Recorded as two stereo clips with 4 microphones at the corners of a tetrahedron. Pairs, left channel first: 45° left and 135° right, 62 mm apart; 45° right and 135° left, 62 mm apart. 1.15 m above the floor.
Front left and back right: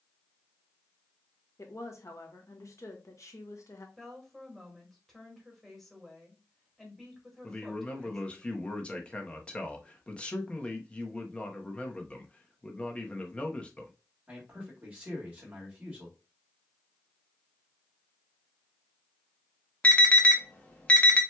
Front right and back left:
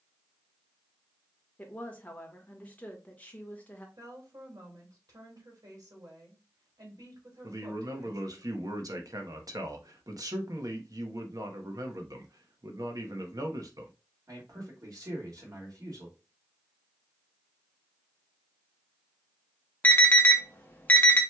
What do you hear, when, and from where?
1.6 s a woman speaking: 20° left, 1.3 m
4.0 s a woman speaking: 130° left, 2 m
7.4 s a man speaking: 115° left, 1.1 m
14.3 s a man speaking: 155° left, 2.5 m
19.8 s an alarm: 10° right, 1.1 m